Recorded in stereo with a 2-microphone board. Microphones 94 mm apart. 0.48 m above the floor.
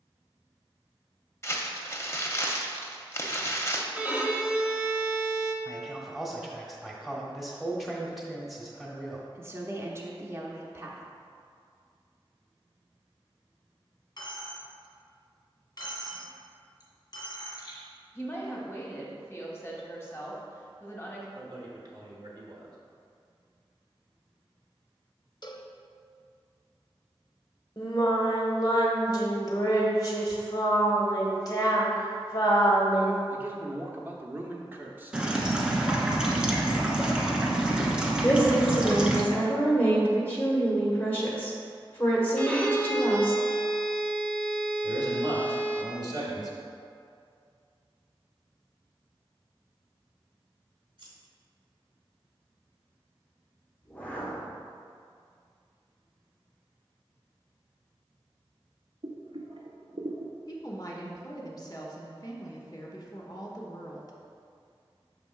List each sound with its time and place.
1.4 s crumpling: 30° left (ahead or behind), 0.7 m
4.0 s a violin: 15° right (ahead or behind), 0.8 m
5.7 s a man speaking: centre (ahead or behind), 1.2 m
9.3 s a woman speaking: 25° right (ahead or behind), 0.8 m
14.2 s a dropped coin: 40° left (ahead or behind), 1.8 m
18.1 s a woman speaking: 25° left (ahead or behind), 1.1 m
21.4 s a man speaking: 45° right (ahead or behind), 1.2 m
25.4 s a cowbell: 50° left (ahead or behind), 0.6 m
27.8 s singing: 40° left (ahead or behind), 1.0 m
33.3 s a man speaking: 20° right (ahead or behind), 0.7 m
35.1 s dripping: 10° right (ahead or behind), 0.9 m
38.2 s a woman speaking: 20° left (ahead or behind), 1.4 m
42.4 s a violin: 15° left (ahead or behind), 0.8 m
44.8 s a man speaking: 50° right (ahead or behind), 1.8 m
51.0 s scissors: 55° right (ahead or behind), 2.0 m
53.8 s a whoosh: 15° left (ahead or behind), 1.0 m
59.0 s boiling: 60° right (ahead or behind), 1.1 m
60.5 s a woman speaking: 45° left (ahead or behind), 1.1 m